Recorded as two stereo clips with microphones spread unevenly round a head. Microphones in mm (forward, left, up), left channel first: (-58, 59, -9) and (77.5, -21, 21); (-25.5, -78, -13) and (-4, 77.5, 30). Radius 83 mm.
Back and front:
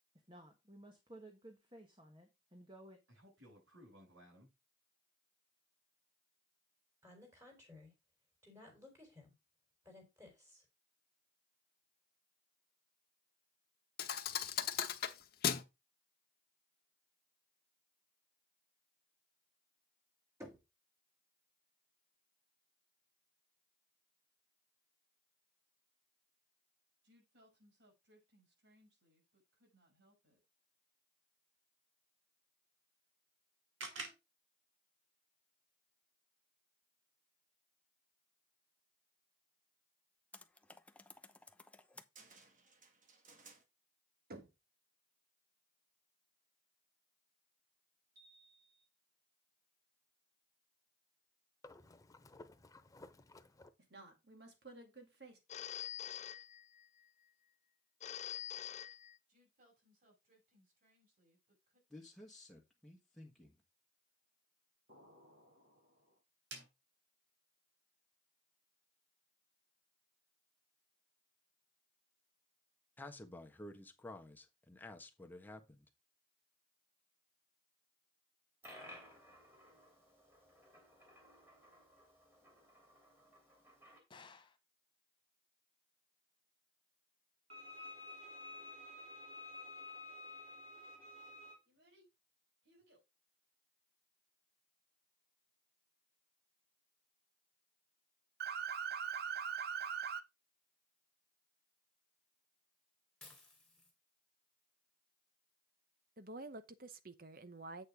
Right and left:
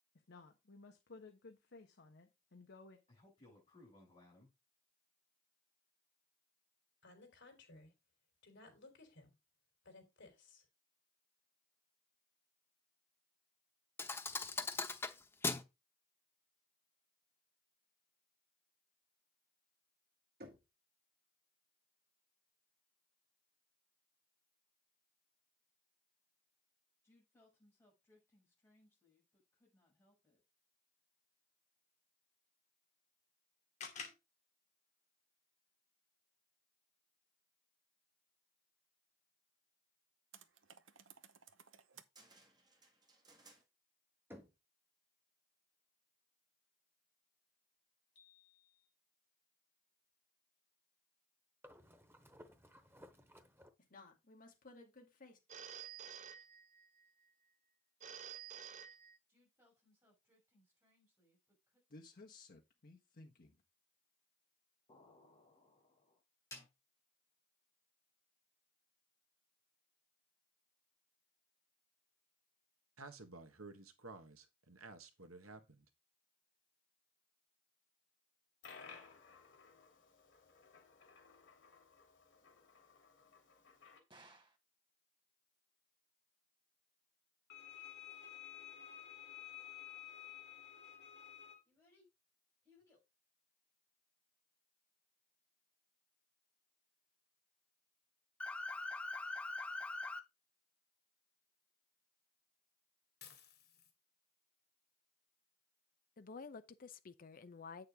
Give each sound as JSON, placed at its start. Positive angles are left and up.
{"t": 0.1, "sound": "a woman speaking", "azimuth_deg": -95, "distance_m": 1.2}
{"t": 3.1, "sound": "a man speaking", "azimuth_deg": -40, "distance_m": 6.0}
{"t": 7.0, "sound": "a woman speaking", "azimuth_deg": -105, "distance_m": 4.0}
{"t": 14.0, "sound": "a thud", "azimuth_deg": 175, "distance_m": 0.8}
{"t": 20.4, "sound": "knocking", "azimuth_deg": 45, "distance_m": 2.0}
{"t": 27.0, "sound": "a woman speaking", "azimuth_deg": -20, "distance_m": 6.0}
{"t": 33.8, "sound": "a camera shutter", "azimuth_deg": -50, "distance_m": 2.5}
{"t": 40.3, "sound": "typing on a keyboard", "azimuth_deg": 75, "distance_m": 0.8}
{"t": 42.1, "sound": "a cupboard door", "azimuth_deg": 10, "distance_m": 1.7}
{"t": 44.3, "sound": "knocking", "azimuth_deg": 0, "distance_m": 1.6}
{"t": 48.1, "sound": "a chime", "azimuth_deg": -100, "distance_m": 2.5}
{"t": 51.6, "sound": "breathing", "azimuth_deg": 80, "distance_m": 0.9}
{"t": 53.8, "sound": "a woman speaking", "azimuth_deg": -65, "distance_m": 2.5}
{"t": 55.5, "sound": "a phone ringing", "azimuth_deg": 100, "distance_m": 0.5}
{"t": 59.3, "sound": "a woman speaking", "azimuth_deg": 5, "distance_m": 6.0}
{"t": 61.9, "sound": "a man speaking", "azimuth_deg": -125, "distance_m": 1.3}
{"t": 64.9, "sound": "an explosion", "azimuth_deg": -40, "distance_m": 5.0}
{"t": 66.5, "sound": "a snare drum", "azimuth_deg": -25, "distance_m": 3.5}
{"t": 73.0, "sound": "a man speaking", "azimuth_deg": 75, "distance_m": 1.4}
{"t": 78.6, "sound": "a dropped coin", "azimuth_deg": -105, "distance_m": 3.0}
{"t": 84.1, "sound": "a gunshot", "azimuth_deg": 90, "distance_m": 1.2}
{"t": 87.5, "sound": "a violin", "azimuth_deg": -90, "distance_m": 3.5}
{"t": 91.7, "sound": "a child speaking", "azimuth_deg": -25, "distance_m": 5.0}
{"t": 98.4, "sound": "an alarm", "azimuth_deg": -30, "distance_m": 0.8}
{"t": 103.2, "sound": "dishes clattering", "azimuth_deg": -120, "distance_m": 3.5}
{"t": 106.2, "sound": "a woman speaking", "azimuth_deg": -70, "distance_m": 0.8}